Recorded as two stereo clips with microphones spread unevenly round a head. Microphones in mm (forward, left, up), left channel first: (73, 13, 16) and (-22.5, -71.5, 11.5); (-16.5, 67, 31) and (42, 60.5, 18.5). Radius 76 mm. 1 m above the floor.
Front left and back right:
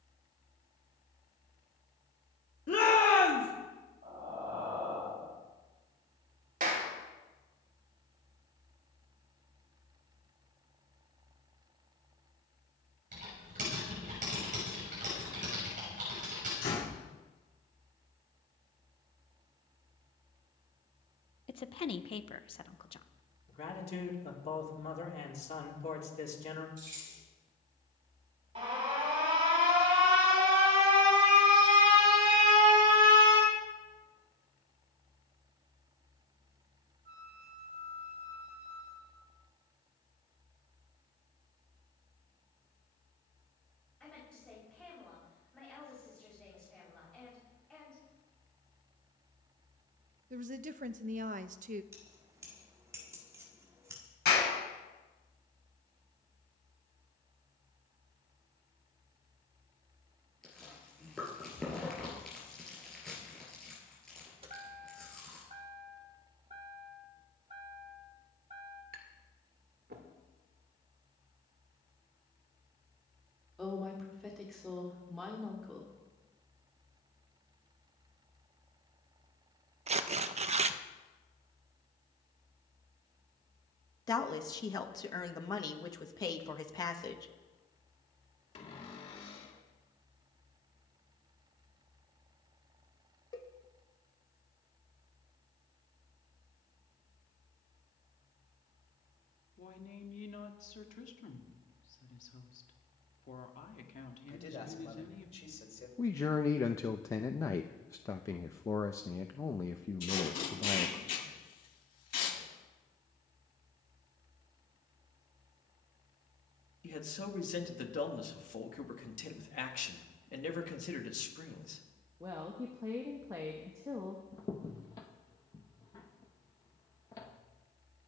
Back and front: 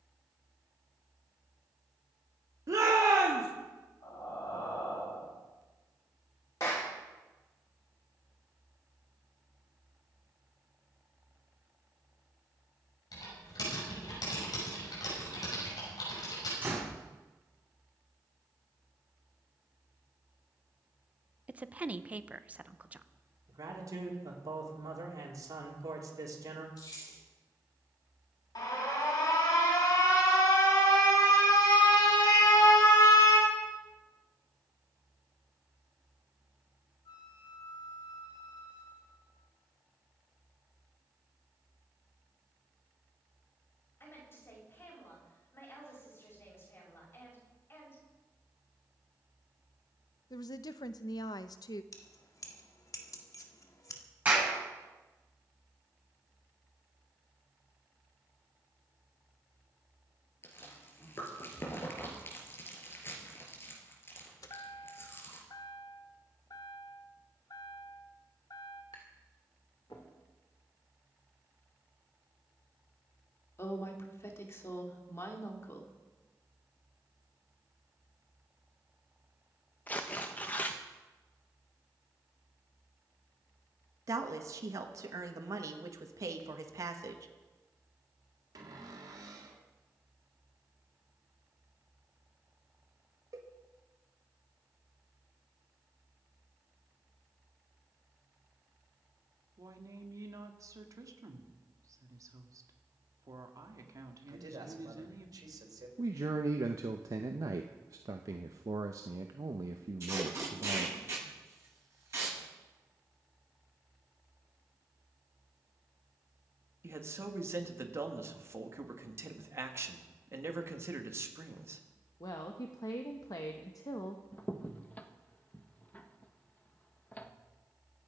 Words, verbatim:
It's a penny paper, said Uncle John. The gratitude of both mother and son towards this generous... I meant to say Pamela. My eldest sister's name is Pamela, and, and... There was a difference in the eyes, too. Oh, my prophetic soul, mine uncle. Doubtless she helped to earn the money which was paid for his passage. Why name ye not Sir Tristram? Said his host. For I account him I did as ask good mother. As any of... She said sit. We journeyed until ten at night, stopping at Floresiant only a few minutes to buy He had so resented the dullness of folk who were content with action, and never considered its springs. Well, he played and played until...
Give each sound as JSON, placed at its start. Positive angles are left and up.
{"t": 2.7, "sound": "a shout", "azimuth_deg": 20, "distance_m": 2.5}
{"t": 4.0, "sound": "breathing", "azimuth_deg": 175, "distance_m": 8.0}
{"t": 6.6, "sound": "a clap", "azimuth_deg": -125, "distance_m": 3.0}
{"t": 13.1, "sound": "typing on a keyboard", "azimuth_deg": 180, "distance_m": 6.0}
{"t": 16.6, "sound": "a door slam", "azimuth_deg": 50, "distance_m": 5.5}
{"t": 21.5, "sound": "a woman speaking", "azimuth_deg": 30, "distance_m": 0.8}
{"t": 23.5, "sound": "a man speaking", "azimuth_deg": 10, "distance_m": 3.0}
{"t": 26.8, "sound": "keys jangling", "azimuth_deg": -175, "distance_m": 5.5}
{"t": 28.6, "sound": "an alarm", "azimuth_deg": 170, "distance_m": 3.0}
{"t": 37.0, "sound": "a flute", "azimuth_deg": -165, "distance_m": 1.8}
{"t": 44.0, "sound": "a woman speaking", "azimuth_deg": 125, "distance_m": 6.0}
{"t": 50.3, "sound": "a woman speaking", "azimuth_deg": -165, "distance_m": 0.5}
{"t": 51.9, "sound": "keys jangling", "azimuth_deg": 145, "distance_m": 1.7}
{"t": 54.2, "sound": "a clap", "azimuth_deg": 55, "distance_m": 10.0}
{"t": 60.4, "sound": "chewing", "azimuth_deg": 130, "distance_m": 4.5}
{"t": 64.4, "sound": "a chime", "azimuth_deg": 165, "distance_m": 1.3}
{"t": 68.9, "sound": "tapping", "azimuth_deg": -140, "distance_m": 2.0}
{"t": 73.6, "sound": "a woman speaking", "azimuth_deg": 130, "distance_m": 2.5}
{"t": 79.9, "sound": "tearing paper", "azimuth_deg": -110, "distance_m": 0.7}
{"t": 84.1, "sound": "a woman speaking", "azimuth_deg": -20, "distance_m": 1.3}
{"t": 88.5, "sound": "a cupboard door", "azimuth_deg": 0, "distance_m": 3.0}
{"t": 93.3, "sound": "a cowbell", "azimuth_deg": -15, "distance_m": 1.5}
{"t": 99.6, "sound": "a woman speaking", "azimuth_deg": 15, "distance_m": 2.0}
{"t": 104.3, "sound": "a man speaking", "azimuth_deg": 0, "distance_m": 3.0}
{"t": 106.0, "sound": "a man speaking", "azimuth_deg": -25, "distance_m": 0.7}
{"t": 110.0, "sound": "tape being pulled", "azimuth_deg": 30, "distance_m": 8.0}
{"t": 116.8, "sound": "a man speaking", "azimuth_deg": 25, "distance_m": 1.9}
{"t": 122.2, "sound": "a woman speaking", "azimuth_deg": 150, "distance_m": 1.0}
{"t": 124.3, "sound": "a crack", "azimuth_deg": 110, "distance_m": 1.3}